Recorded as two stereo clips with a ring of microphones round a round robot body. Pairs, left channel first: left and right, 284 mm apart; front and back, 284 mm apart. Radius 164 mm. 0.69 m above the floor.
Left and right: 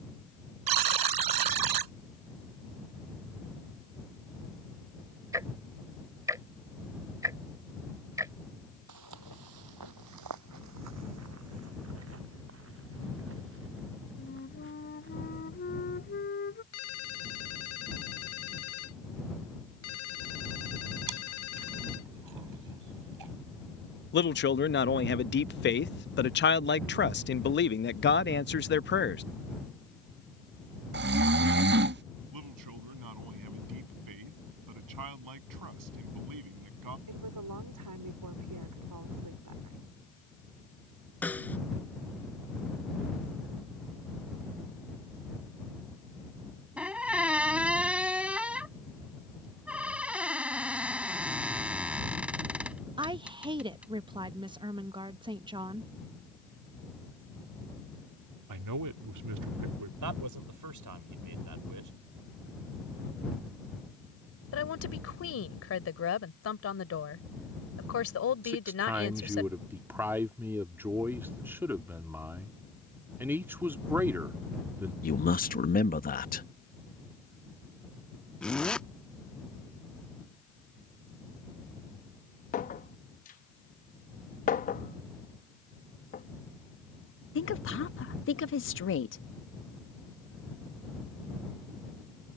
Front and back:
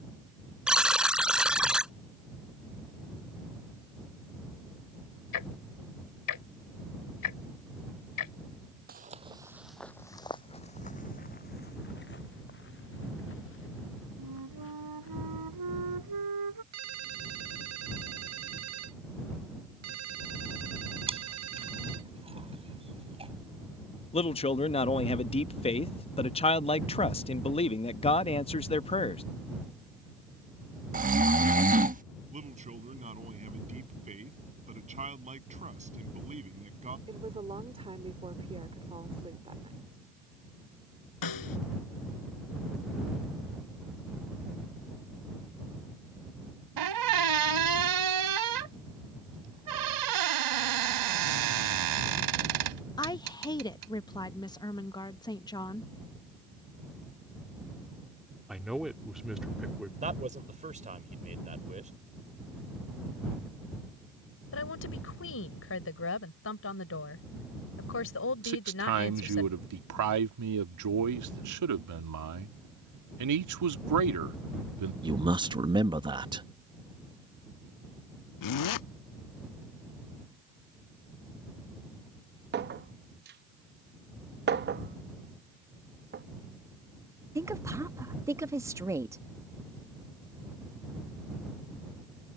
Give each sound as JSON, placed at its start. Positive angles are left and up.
{"t": 0.7, "sound": "a buzzer", "azimuth_deg": -90}
{"t": 5.3, "sound": "ticking", "azimuth_deg": -10}
{"t": 8.9, "sound": "footsteps", "azimuth_deg": -125}
{"t": 14.2, "sound": "a flute", "azimuth_deg": 155}
{"t": 16.7, "sound": "a ringtone", "azimuth_deg": 135}
{"t": 21.1, "sound": "chewing", "azimuth_deg": -110}
{"t": 24.1, "sound": "a man speaking", "azimuth_deg": 60}
{"t": 30.9, "sound": "snoring", "azimuth_deg": -125}
{"t": 32.3, "sound": "a man speaking", "azimuth_deg": -115}
{"t": 37.1, "sound": "a woman speaking", "azimuth_deg": -110}
{"t": 41.2, "sound": "a snare drum", "azimuth_deg": 5}
{"t": 46.8, "sound": "a squeak", "azimuth_deg": -175}
{"t": 53.0, "sound": "a woman speaking", "azimuth_deg": -50}
{"t": 58.5, "sound": "a man speaking", "azimuth_deg": -90}
{"t": 60.0, "sound": "a man speaking", "azimuth_deg": -115}
{"t": 64.5, "sound": "a woman speaking", "azimuth_deg": 50}
{"t": 68.4, "sound": "a man speaking", "azimuth_deg": -175}
{"t": 75.0, "sound": "a man speaking", "azimuth_deg": 120}
{"t": 78.4, "sound": "a zipper", "azimuth_deg": 5}
{"t": 82.5, "sound": "a clink", "azimuth_deg": 140}
{"t": 87.3, "sound": "a woman speaking", "azimuth_deg": 105}